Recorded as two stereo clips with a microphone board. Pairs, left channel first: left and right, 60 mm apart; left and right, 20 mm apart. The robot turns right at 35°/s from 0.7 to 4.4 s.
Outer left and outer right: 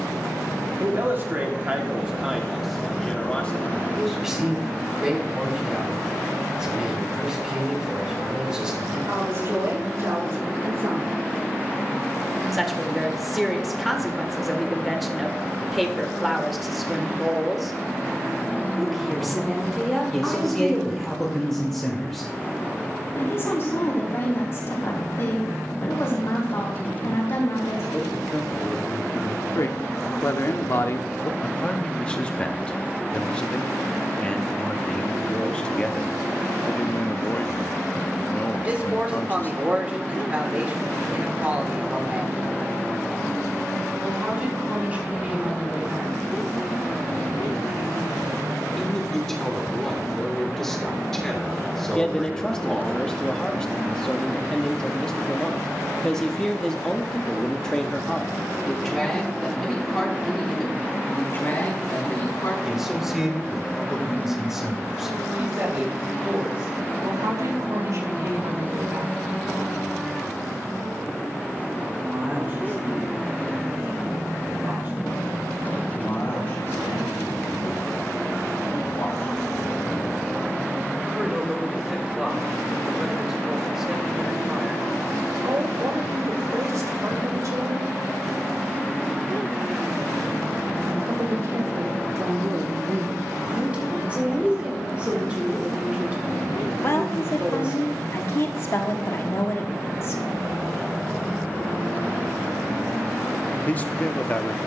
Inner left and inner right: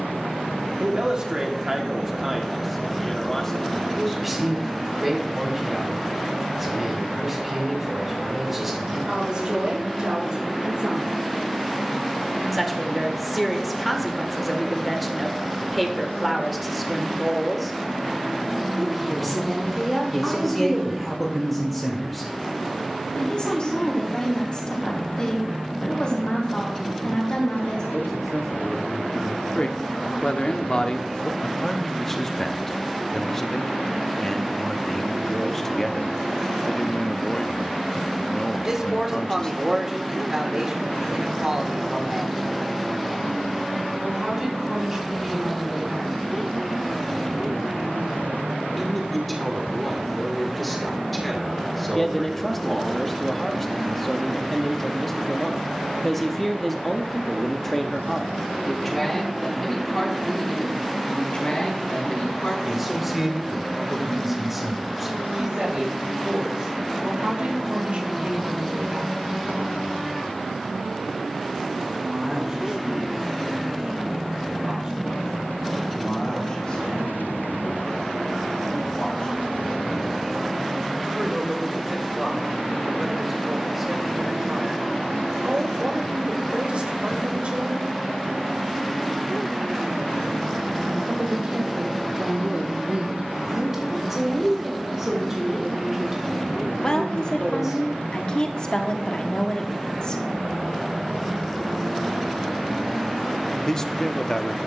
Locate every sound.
0.8 s a man speaking: 65° right, 1.7 m; by 3.8 s 40° left, 1.7 m
4.0 s a man speaking: 5° left (ahead or behind), 6 m; by 9.0 s 10° right (ahead or behind), 6 m
9.1 s a woman speaking: 45° right (ahead or behind), 8 m
12.5 s a woman speaking: centre (ahead or behind), 2 m
18.8 s a woman speaking: centre (ahead or behind), 5.5 m
20.1 s a man speaking: 5° left (ahead or behind), 2.5 m
23.2 s a woman speaking: 45° left (ahead or behind), 4 m
27.9 s a man speaking: 5° left (ahead or behind), 1.4 m
29.6 s a man speaking: 45° left (ahead or behind), 1.1 m
31.4 s a man speaking: 20° left (ahead or behind), 1.0 m
36.7 s a man speaking: 35° left (ahead or behind), 0.6 m
38.5 s a man speaking: 25° right (ahead or behind), 2 m
44.0 s a woman speaking: 25° right (ahead or behind), 5.5 m
48.8 s a man speaking: 10° left (ahead or behind), 2.5 m
52.0 s a man speaking: 15° left (ahead or behind), 0.7 m
58.6 s a woman speaking: 5° left (ahead or behind), 5 m
61.1 s a woman speaking: 45° left (ahead or behind), 5.5 m
62.6 s a man speaking: 5° right (ahead or behind), 2.5 m
65.3 s a woman speaking: 45° right (ahead or behind), 4.5 m
67.0 s a woman speaking: 70° right (ahead or behind), 5.5 m
72.0 s a man speaking: 35° right (ahead or behind), 8 m
75.9 s a man speaking: 35° left (ahead or behind), 4.5 m
81.0 s a man speaking: 10° right (ahead or behind), 3 m
85.4 s a woman speaking: 65° right (ahead or behind), 3.5 m
90.8 s a woman speaking: 50° right (ahead or behind), 1.9 m
93.3 s a woman speaking: 20° right (ahead or behind), 6.5 m
96.8 s a woman speaking: 45° left (ahead or behind), 1.5 m
103.7 s a man speaking: 25° left (ahead or behind), 0.7 m